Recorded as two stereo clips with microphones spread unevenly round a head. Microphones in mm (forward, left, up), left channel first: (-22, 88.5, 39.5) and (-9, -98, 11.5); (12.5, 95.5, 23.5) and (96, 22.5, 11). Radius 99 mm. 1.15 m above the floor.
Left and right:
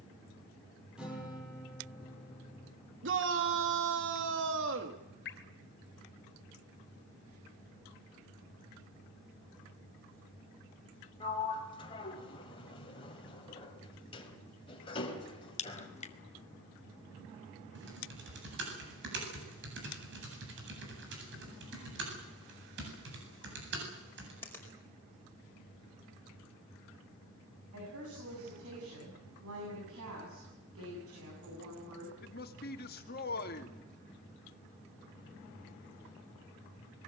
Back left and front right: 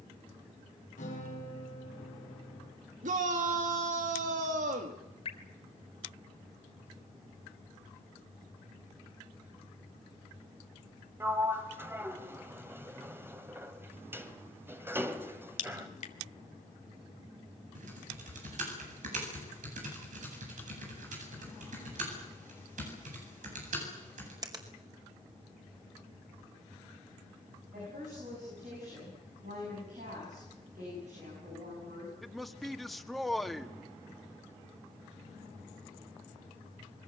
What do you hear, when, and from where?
1.0 s a guitar: 170° right, 8 m
3.0 s a shout: 60° right, 1.5 m
5.2 s dripping: 115° left, 3 m
11.2 s a sliding door: 30° left, 2.5 m
15.6 s a crack: 150° left, 1.6 m
17.8 s typing on a keyboard: 55° right, 8.5 m
24.4 s a finger snap: 15° left, 5 m
27.7 s a woman speaking: 85° right, 9 m
32.2 s a man speaking: 50° left, 2 m